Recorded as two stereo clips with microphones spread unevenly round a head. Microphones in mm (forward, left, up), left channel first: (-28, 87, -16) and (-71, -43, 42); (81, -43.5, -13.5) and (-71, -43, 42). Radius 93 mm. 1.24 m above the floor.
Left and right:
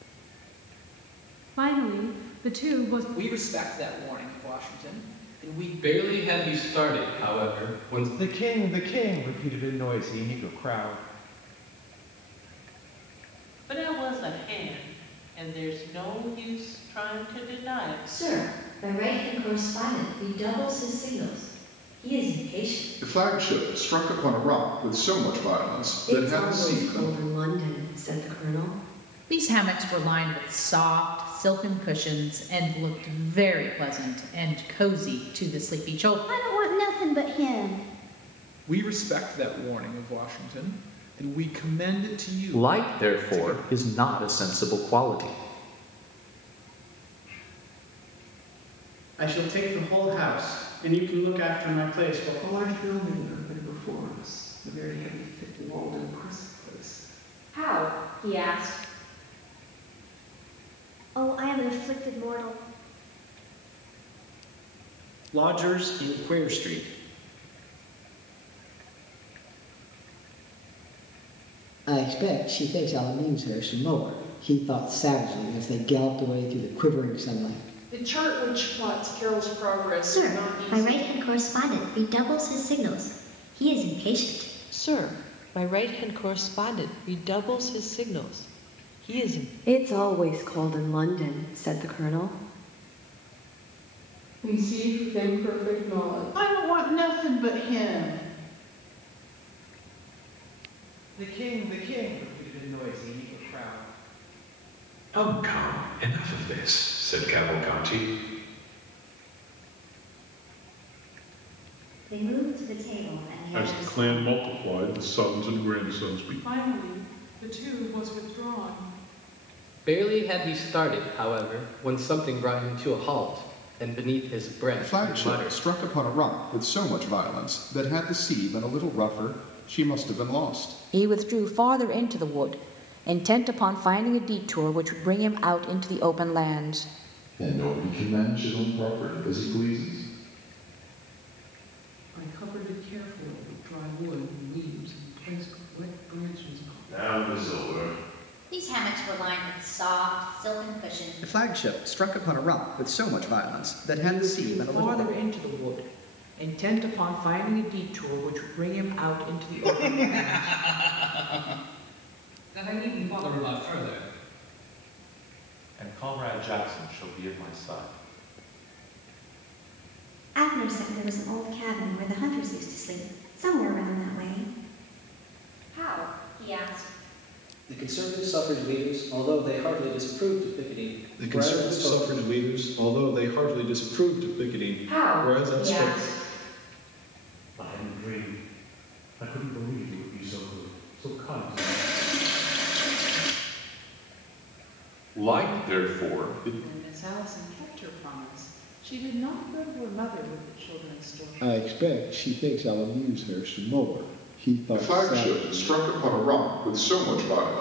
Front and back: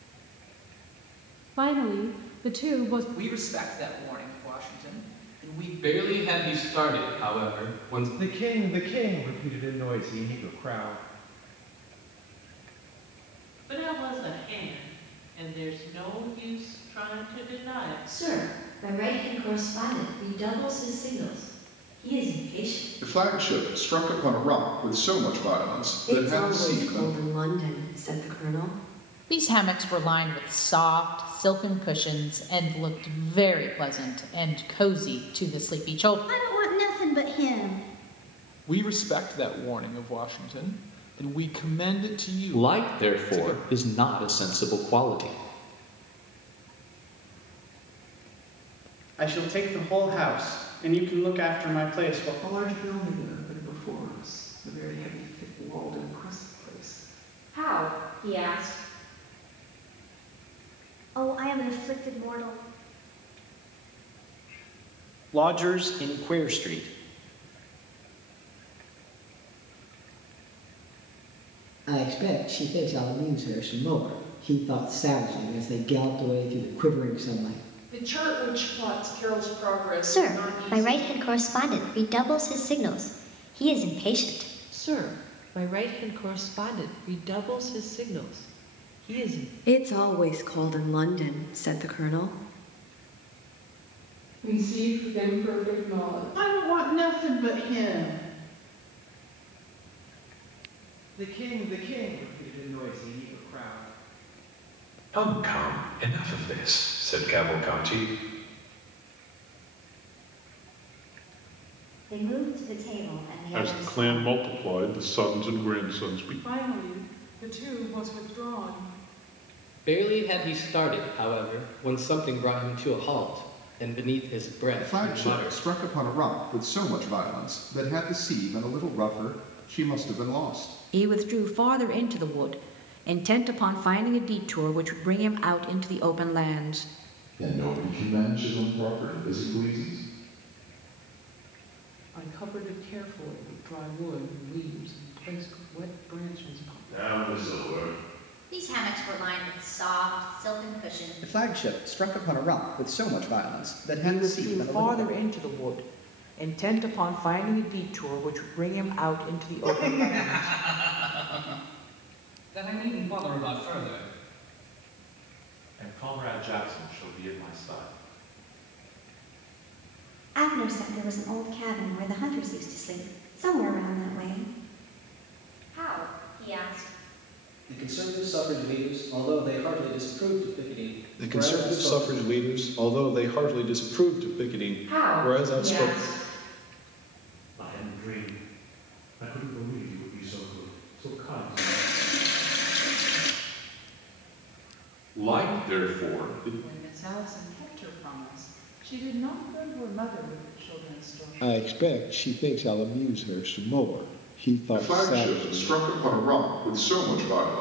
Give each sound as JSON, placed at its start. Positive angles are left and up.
{"t": 1.6, "sound": "a woman speaking", "azimuth_deg": -110, "distance_m": 0.6}
{"t": 3.1, "sound": "a man speaking", "azimuth_deg": -160, "distance_m": 2.5}
{"t": 5.8, "sound": "a man speaking", "azimuth_deg": -135, "distance_m": 4.0}
{"t": 8.2, "sound": "a woman speaking", "azimuth_deg": 110, "distance_m": 0.8}
{"t": 13.7, "sound": "a woman speaking", "azimuth_deg": 155, "distance_m": 3.0}
{"t": 18.1, "sound": "a woman speaking", "azimuth_deg": 150, "distance_m": 4.5}
{"t": 23.0, "sound": "a man speaking", "azimuth_deg": -130, "distance_m": 2.0}
{"t": 26.1, "sound": "a woman speaking", "azimuth_deg": -115, "distance_m": 3.0}
{"t": 29.3, "sound": "a woman speaking", "azimuth_deg": -65, "distance_m": 0.7}
{"t": 36.3, "sound": "a woman speaking", "azimuth_deg": -25, "distance_m": 0.7}
{"t": 38.7, "sound": "a man speaking", "azimuth_deg": -55, "distance_m": 0.6}
{"t": 42.5, "sound": "a man speaking", "azimuth_deg": 20, "distance_m": 0.7}
{"t": 49.2, "sound": "a man speaking", "azimuth_deg": -100, "distance_m": 3.5}
{"t": 52.4, "sound": "a woman speaking", "azimuth_deg": -135, "distance_m": 2.5}
{"t": 57.5, "sound": "a woman speaking", "azimuth_deg": 170, "distance_m": 2.5}
{"t": 61.1, "sound": "a woman speaking", "azimuth_deg": -150, "distance_m": 1.7}
{"t": 65.3, "sound": "a man speaking", "azimuth_deg": -85, "distance_m": 1.0}
{"t": 71.9, "sound": "a man speaking", "azimuth_deg": 130, "distance_m": 1.5}
{"t": 77.9, "sound": "a woman speaking", "azimuth_deg": -175, "distance_m": 4.0}
{"t": 80.0, "sound": "a woman speaking", "azimuth_deg": -85, "distance_m": 1.1}
{"t": 84.7, "sound": "a woman speaking", "azimuth_deg": 115, "distance_m": 0.7}
{"t": 89.7, "sound": "a woman speaking", "azimuth_deg": -10, "distance_m": 0.5}
{"t": 94.4, "sound": "a woman speaking", "azimuth_deg": 160, "distance_m": 2.5}
{"t": 96.3, "sound": "a woman speaking", "azimuth_deg": 150, "distance_m": 3.0}
{"t": 101.2, "sound": "a woman speaking", "azimuth_deg": -150, "distance_m": 1.9}
{"t": 105.1, "sound": "a man speaking", "azimuth_deg": -145, "distance_m": 4.0}
{"t": 112.1, "sound": "a woman speaking", "azimuth_deg": -110, "distance_m": 2.5}
{"t": 113.5, "sound": "a man speaking", "azimuth_deg": -95, "distance_m": 1.4}
{"t": 116.4, "sound": "a woman speaking", "azimuth_deg": -105, "distance_m": 2.5}
{"t": 119.9, "sound": "a man speaking", "azimuth_deg": -10, "distance_m": 0.9}
{"t": 124.8, "sound": "a man speaking", "azimuth_deg": 100, "distance_m": 0.9}
{"t": 130.9, "sound": "a woman speaking", "azimuth_deg": -175, "distance_m": 0.5}
{"t": 137.4, "sound": "a man speaking", "azimuth_deg": 150, "distance_m": 4.0}
{"t": 142.1, "sound": "a woman speaking", "azimuth_deg": -100, "distance_m": 1.9}
{"t": 146.9, "sound": "a man speaking", "azimuth_deg": -175, "distance_m": 4.0}
{"t": 148.5, "sound": "a woman speaking", "azimuth_deg": -170, "distance_m": 4.0}
{"t": 151.2, "sound": "a man speaking", "azimuth_deg": 55, "distance_m": 0.6}
{"t": 154.0, "sound": "a woman speaking", "azimuth_deg": -65, "distance_m": 1.1}
{"t": 159.6, "sound": "laughter", "azimuth_deg": 125, "distance_m": 1.0}
{"t": 162.5, "sound": "a man speaking", "azimuth_deg": -130, "distance_m": 3.5}
{"t": 165.8, "sound": "a man speaking", "azimuth_deg": 165, "distance_m": 5.0}
{"t": 170.3, "sound": "a woman speaking", "azimuth_deg": -140, "distance_m": 3.0}
{"t": 175.7, "sound": "a woman speaking", "azimuth_deg": -165, "distance_m": 3.5}
{"t": 177.7, "sound": "a man speaking", "azimuth_deg": 180, "distance_m": 1.9}
{"t": 181.2, "sound": "a man speaking", "azimuth_deg": -90, "distance_m": 1.7}
{"t": 184.9, "sound": "a woman speaking", "azimuth_deg": -170, "distance_m": 5.0}
{"t": 187.6, "sound": "a man speaking", "azimuth_deg": 170, "distance_m": 4.5}
{"t": 191.6, "sound": "a running tap", "azimuth_deg": -25, "distance_m": 0.6}
{"t": 195.2, "sound": "a man speaking", "azimuth_deg": -175, "distance_m": 3.0}
{"t": 196.6, "sound": "a woman speaking", "azimuth_deg": -160, "distance_m": 2.0}
{"t": 201.4, "sound": "a man speaking", "azimuth_deg": -55, "distance_m": 0.6}
{"t": 204.7, "sound": "a man speaking", "azimuth_deg": -175, "distance_m": 3.0}